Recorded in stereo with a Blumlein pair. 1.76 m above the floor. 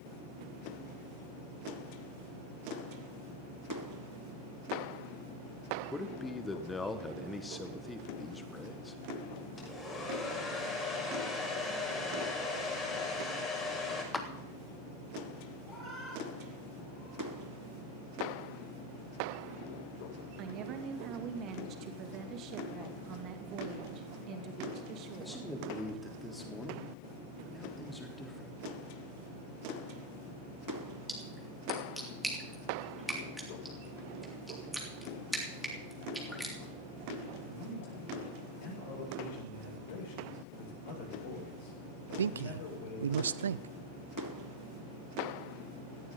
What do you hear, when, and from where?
5.9 s a man speaking: 10° left, 1.8 m
9.6 s a hair dryer: 20° left, 6 m
14.1 s a clap: 5° left, 1.7 m
15.7 s a cat meowing: 25° left, 9.5 m
20.4 s a woman speaking: 35° right, 2.5 m
25.2 s a man speaking: 5° left, 3.5 m
31.1 s a splash: straight ahead, 3.5 m
37.4 s a man speaking: 55° left, 7 m
42.2 s a man speaking: 70° right, 0.6 m